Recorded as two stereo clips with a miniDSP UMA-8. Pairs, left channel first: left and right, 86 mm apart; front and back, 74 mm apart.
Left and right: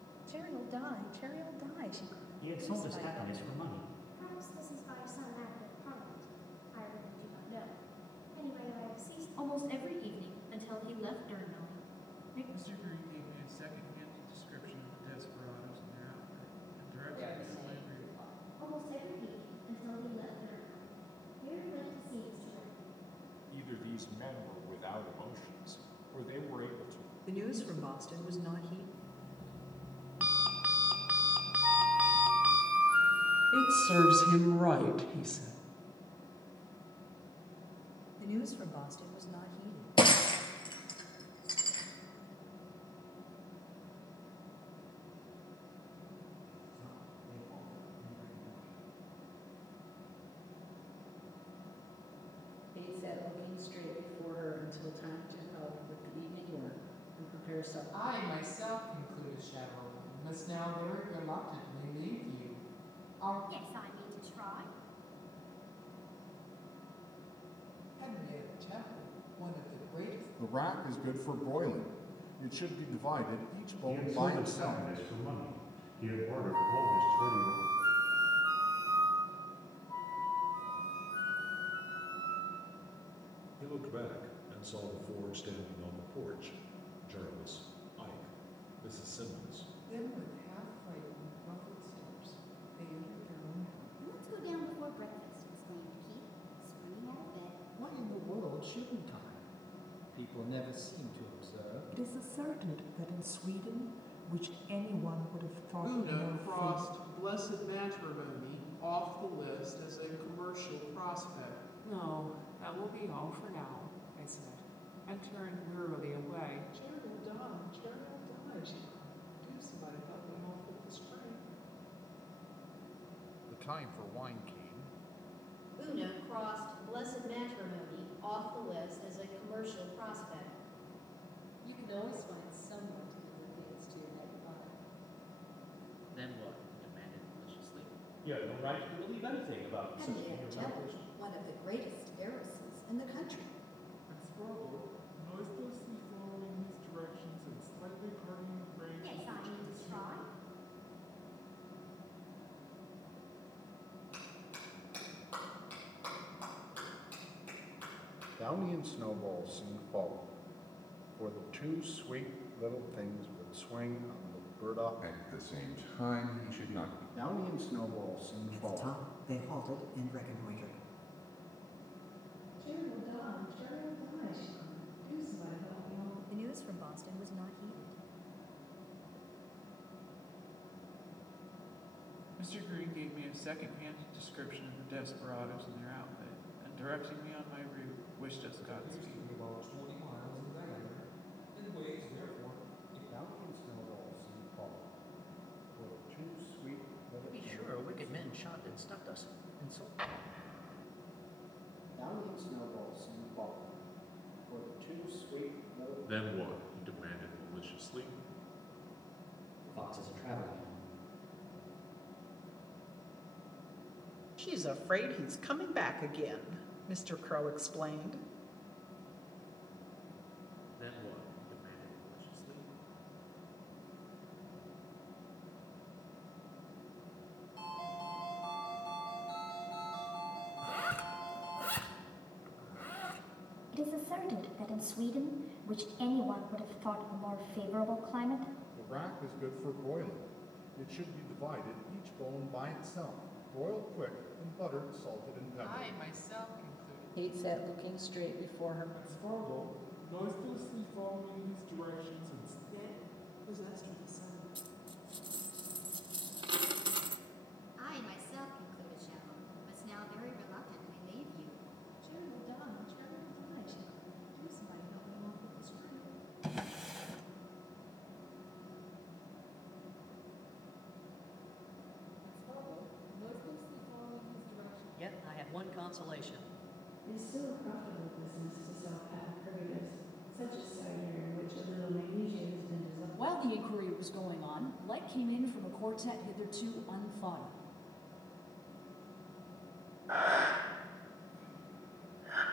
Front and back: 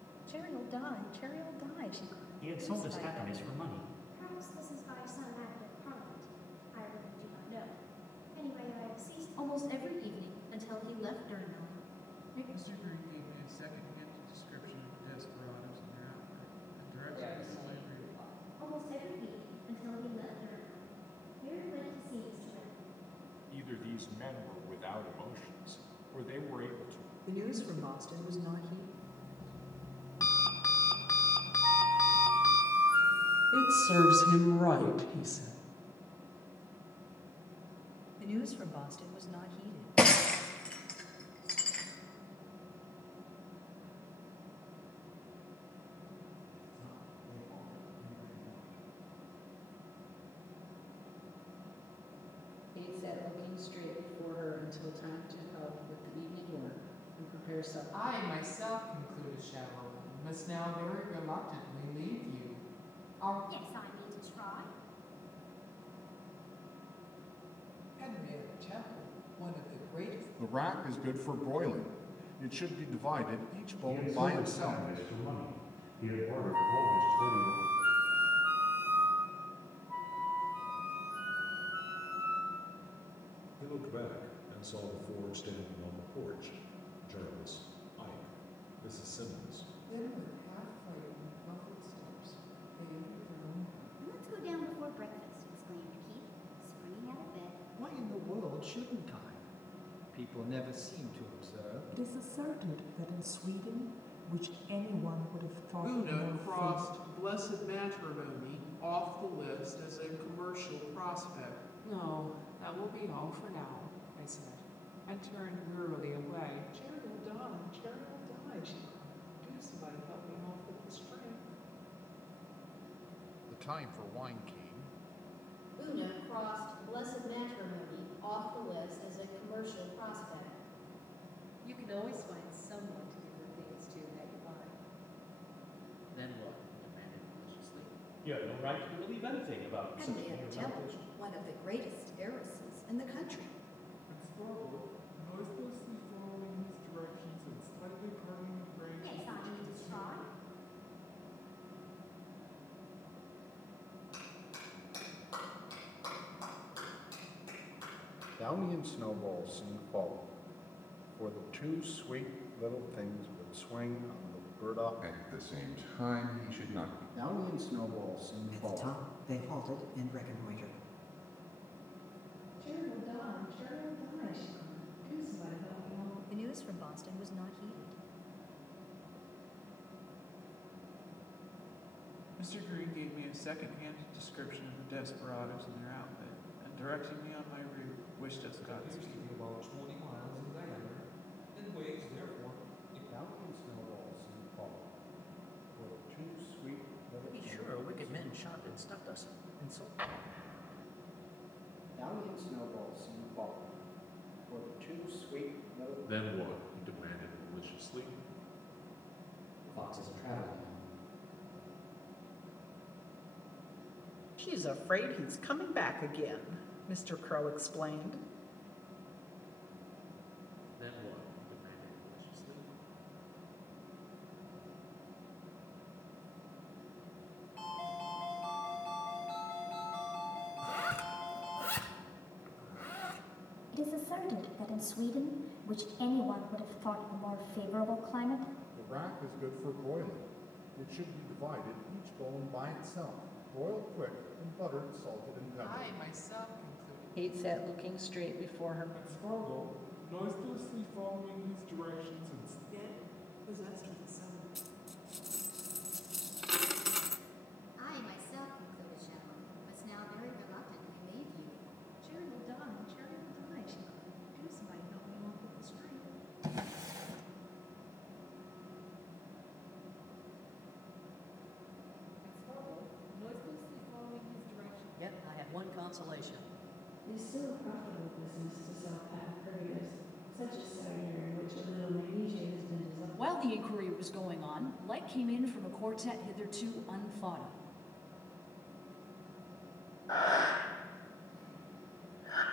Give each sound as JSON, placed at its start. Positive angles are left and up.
{"t": 0.3, "sound": "a woman speaking", "azimuth_deg": -50, "distance_m": 1.8}
{"t": 2.4, "sound": "a man speaking", "azimuth_deg": 85, "distance_m": 3.0}
{"t": 4.1, "sound": "a woman speaking", "azimuth_deg": 40, "distance_m": 4.5}
{"t": 9.4, "sound": "a woman speaking", "azimuth_deg": 20, "distance_m": 3.0}
{"t": 12.5, "sound": "a woman speaking", "azimuth_deg": -35, "distance_m": 3.0}
{"t": 17.1, "sound": "a man speaking", "azimuth_deg": 30, "distance_m": 9.5}
{"t": 18.6, "sound": "a woman speaking", "azimuth_deg": 55, "distance_m": 4.5}
{"t": 23.5, "sound": "a man speaking", "azimuth_deg": 60, "distance_m": 1.9}
{"t": 27.3, "sound": "a woman speaking", "azimuth_deg": -170, "distance_m": 2.5}
{"t": 28.9, "sound": "an alarm clock", "azimuth_deg": -20, "distance_m": 1.5}
{"t": 31.6, "sound": "a flute", "azimuth_deg": -155, "distance_m": 0.5}
{"t": 33.5, "sound": "a woman speaking", "azimuth_deg": 10, "distance_m": 2.0}
{"t": 38.2, "sound": "a woman speaking", "azimuth_deg": 70, "distance_m": 1.6}
{"t": 40.0, "sound": "breaking glass", "azimuth_deg": 75, "distance_m": 1.7}
{"t": 46.5, "sound": "a man speaking", "azimuth_deg": -10, "distance_m": 8.0}
{"t": 52.8, "sound": "a woman speaking", "azimuth_deg": 30, "distance_m": 6.0}
{"t": 57.9, "sound": "a woman speaking", "azimuth_deg": 65, "distance_m": 10.0}
{"t": 63.5, "sound": "a woman speaking", "azimuth_deg": -25, "distance_m": 2.5}
{"t": 68.0, "sound": "a woman speaking", "azimuth_deg": 60, "distance_m": 7.0}
{"t": 70.4, "sound": "a man speaking", "azimuth_deg": 75, "distance_m": 1.8}
{"t": 73.9, "sound": "a man speaking", "azimuth_deg": 10, "distance_m": 3.5}
{"t": 76.5, "sound": "a flute", "azimuth_deg": -130, "distance_m": 0.6}
{"t": 79.9, "sound": "a flute", "azimuth_deg": 85, "distance_m": 6.5}
{"t": 83.6, "sound": "a man speaking", "azimuth_deg": -15, "distance_m": 4.5}
{"t": 89.9, "sound": "a woman speaking", "azimuth_deg": -15, "distance_m": 7.0}
{"t": 94.0, "sound": "a woman speaking", "azimuth_deg": 105, "distance_m": 4.0}
{"t": 97.8, "sound": "a man speaking", "azimuth_deg": 100, "distance_m": 3.0}
{"t": 101.9, "sound": "a woman speaking", "azimuth_deg": -145, "distance_m": 2.5}
{"t": 105.8, "sound": "a woman speaking", "azimuth_deg": 55, "distance_m": 3.5}
{"t": 111.8, "sound": "a woman speaking", "azimuth_deg": 25, "distance_m": 2.5}
{"t": 116.7, "sound": "a woman speaking", "azimuth_deg": 95, "distance_m": 6.5}
{"t": 123.5, "sound": "a man speaking", "azimuth_deg": 110, "distance_m": 0.9}
{"t": 125.8, "sound": "a woman speaking", "azimuth_deg": -10, "distance_m": 8.0}
{"t": 131.6, "sound": "a woman speaking", "azimuth_deg": 105, "distance_m": 4.5}
{"t": 136.1, "sound": "a man speaking", "azimuth_deg": -10, "distance_m": 3.5}
{"t": 138.2, "sound": "a man speaking", "azimuth_deg": 65, "distance_m": 8.0}
{"t": 140.0, "sound": "a woman speaking", "azimuth_deg": 60, "distance_m": 3.5}
{"t": 144.1, "sound": "a man speaking", "azimuth_deg": -5, "distance_m": 3.5}
{"t": 149.0, "sound": "a woman speaking", "azimuth_deg": -35, "distance_m": 2.5}
{"t": 154.1, "sound": "a clap", "azimuth_deg": 20, "distance_m": 9.5}
{"t": 158.4, "sound": "a man speaking", "azimuth_deg": -30, "distance_m": 1.4}
{"t": 165.0, "sound": "a man speaking", "azimuth_deg": 130, "distance_m": 1.2}
{"t": 167.2, "sound": "a man speaking", "azimuth_deg": 160, "distance_m": 2.5}
{"t": 168.5, "sound": "a man speaking", "azimuth_deg": 35, "distance_m": 3.5}
{"t": 172.6, "sound": "a woman speaking", "azimuth_deg": 65, "distance_m": 6.0}
{"t": 176.3, "sound": "a woman speaking", "azimuth_deg": -75, "distance_m": 1.2}
{"t": 182.4, "sound": "a woman speaking", "azimuth_deg": -30, "distance_m": 2.0}
{"t": 188.6, "sound": "a man speaking", "azimuth_deg": 95, "distance_m": 8.0}
{"t": 193.1, "sound": "a man speaking", "azimuth_deg": 45, "distance_m": 2.0}
{"t": 197.2, "sound": "a man speaking", "azimuth_deg": 25, "distance_m": 1.6}
{"t": 200.0, "sound": "an explosion", "azimuth_deg": -155, "distance_m": 1.0}
{"t": 202.0, "sound": "a man speaking", "azimuth_deg": 85, "distance_m": 7.5}
{"t": 206.1, "sound": "a man speaking", "azimuth_deg": 5, "distance_m": 3.0}
{"t": 209.7, "sound": "a man speaking", "azimuth_deg": 5, "distance_m": 7.5}
{"t": 214.4, "sound": "a woman speaking", "azimuth_deg": -15, "distance_m": 1.1}
{"t": 220.8, "sound": "a man speaking", "azimuth_deg": 145, "distance_m": 3.0}
{"t": 227.6, "sound": "a ringtone", "azimuth_deg": 70, "distance_m": 5.0}
{"t": 230.6, "sound": "a zipper", "azimuth_deg": 40, "distance_m": 1.0}
{"t": 233.7, "sound": "a woman speaking", "azimuth_deg": -15, "distance_m": 2.5}
{"t": 238.8, "sound": "a man speaking", "azimuth_deg": 170, "distance_m": 1.3}
{"t": 245.6, "sound": "a woman speaking", "azimuth_deg": 15, "distance_m": 1.9}
{"t": 247.2, "sound": "a woman speaking", "azimuth_deg": 75, "distance_m": 1.6}
{"t": 248.9, "sound": "a man speaking", "azimuth_deg": 75, "distance_m": 6.0}
{"t": 252.7, "sound": "a woman speaking", "azimuth_deg": 120, "distance_m": 3.5}
{"t": 254.6, "sound": "a dropped coin", "azimuth_deg": -95, "distance_m": 0.6}
{"t": 257.8, "sound": "a woman speaking", "azimuth_deg": -5, "distance_m": 3.5}
{"t": 262.0, "sound": "a woman speaking", "azimuth_deg": 80, "distance_m": 5.0}
{"t": 266.4, "sound": "a drawer", "azimuth_deg": -175, "distance_m": 1.0}
{"t": 272.2, "sound": "a man speaking", "azimuth_deg": 70, "distance_m": 6.0}
{"t": 275.0, "sound": "a man speaking", "azimuth_deg": 165, "distance_m": 1.7}
{"t": 277.1, "sound": "a woman speaking", "azimuth_deg": 30, "distance_m": 5.5}
{"t": 283.2, "sound": "a woman speaking", "azimuth_deg": 85, "distance_m": 2.0}
{"t": 290.1, "sound": "breathing", "azimuth_deg": -30, "distance_m": 3.5}